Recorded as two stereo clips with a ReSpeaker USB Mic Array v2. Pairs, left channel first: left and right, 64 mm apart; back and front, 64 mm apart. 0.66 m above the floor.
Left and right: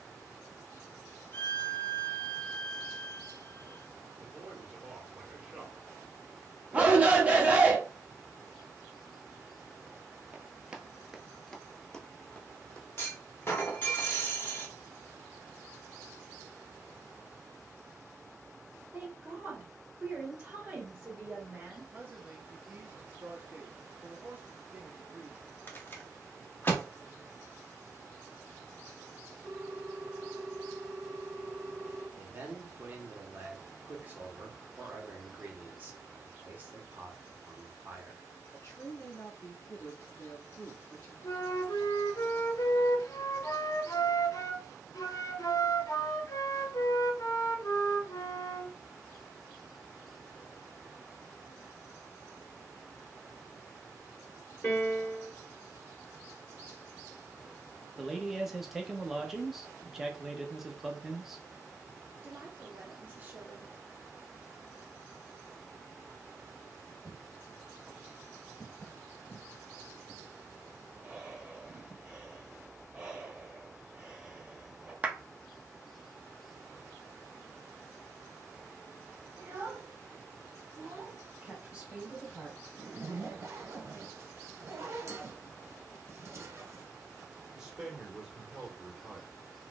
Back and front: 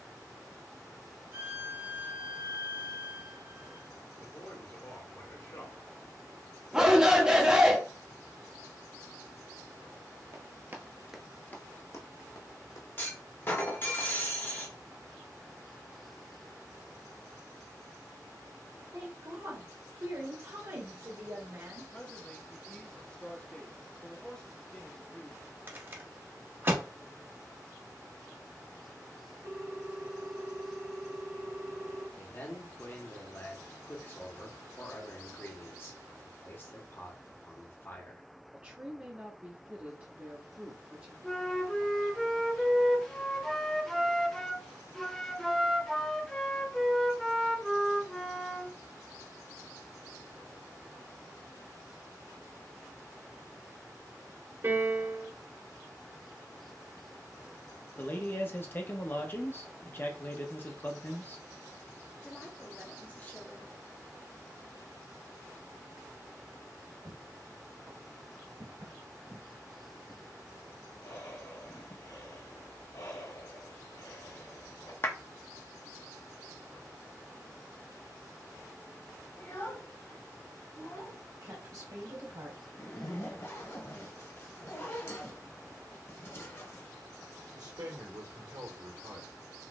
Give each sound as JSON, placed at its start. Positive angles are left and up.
{"t": 1.3, "sound": "a violin", "azimuth_deg": 25, "distance_m": 2.0}
{"t": 4.2, "sound": "a man speaking", "azimuth_deg": -155, "distance_m": 1.7}
{"t": 6.7, "sound": "a shout", "azimuth_deg": -65, "distance_m": 1.0}
{"t": 10.3, "sound": "running footsteps", "azimuth_deg": -25, "distance_m": 1.0}
{"t": 13.0, "sound": "a clunk", "azimuth_deg": 130, "distance_m": 1.1}
{"t": 18.9, "sound": "a woman speaking", "azimuth_deg": -20, "distance_m": 1.6}
{"t": 21.9, "sound": "a man speaking", "azimuth_deg": -115, "distance_m": 0.8}
{"t": 25.7, "sound": "a rattle", "azimuth_deg": 45, "distance_m": 0.8}
{"t": 29.4, "sound": "a ringtone", "azimuth_deg": 30, "distance_m": 1.6}
{"t": 32.2, "sound": "a man speaking", "azimuth_deg": -140, "distance_m": 1.2}
{"t": 38.5, "sound": "a woman speaking", "azimuth_deg": 55, "distance_m": 1.0}
{"t": 41.2, "sound": "a flute", "azimuth_deg": 95, "distance_m": 0.5}
{"t": 54.6, "sound": "a piano", "azimuth_deg": 40, "distance_m": 2.0}
{"t": 58.0, "sound": "a man speaking", "azimuth_deg": -175, "distance_m": 0.7}
{"t": 62.2, "sound": "a woman speaking", "azimuth_deg": -130, "distance_m": 1.2}
{"t": 67.0, "sound": "footsteps", "azimuth_deg": 0, "distance_m": 1.7}
{"t": 71.0, "sound": "breathing", "azimuth_deg": -165, "distance_m": 1.3}
{"t": 75.0, "sound": "a clap", "azimuth_deg": -150, "distance_m": 0.6}
{"t": 79.4, "sound": "a child speaking", "azimuth_deg": -140, "distance_m": 1.5}
{"t": 81.4, "sound": "a woman speaking", "azimuth_deg": -25, "distance_m": 1.9}
{"t": 82.7, "sound": "a zipper", "azimuth_deg": -135, "distance_m": 1.0}
{"t": 87.5, "sound": "a man speaking", "azimuth_deg": -10, "distance_m": 1.6}